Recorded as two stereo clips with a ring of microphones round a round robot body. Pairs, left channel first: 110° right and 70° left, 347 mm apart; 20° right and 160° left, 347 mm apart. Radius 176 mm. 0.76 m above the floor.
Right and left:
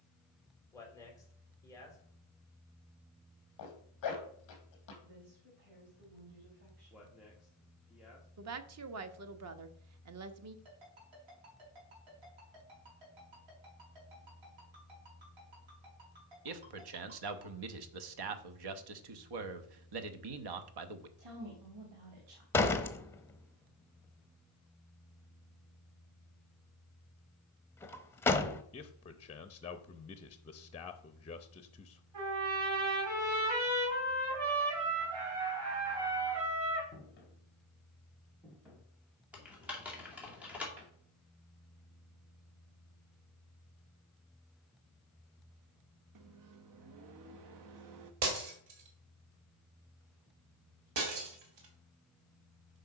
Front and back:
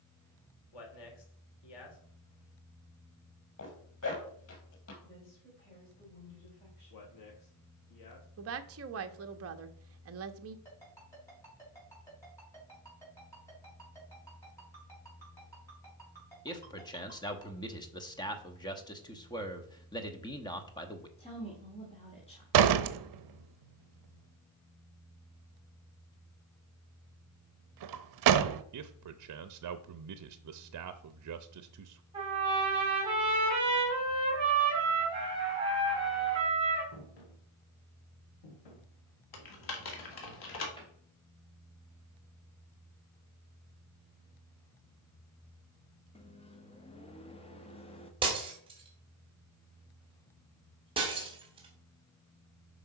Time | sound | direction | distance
0.7 | a man speaking | 30° right | 3 m
3.6 | a zipper | 75° right | 3.5 m
5.0 | a woman speaking | 40° left | 3.5 m
6.9 | a man speaking | 20° right | 1.5 m
8.4 | a woman speaking | 110° left | 0.8 m
10.7 | a ringtone | 60° left | 5 m
16.4 | a man speaking | 55° left | 1.0 m
21.2 | a woman speaking | 50° left | 1.8 m
22.5 | a door slam | 165° left | 0.6 m
28.7 | a man speaking | straight behind | 0.5 m
32.1 | a trumpet | 80° left | 3.5 m
36.9 | footsteps | 55° right | 3 m
39.3 | typing on a keyboard | 20° right | 2.5 m
40.8 | a cupboard door | 55° left | 2.5 m
46.1 | a microwave | 50° left | 0.8 m
48.2 | breaking glass | 80° left | 2 m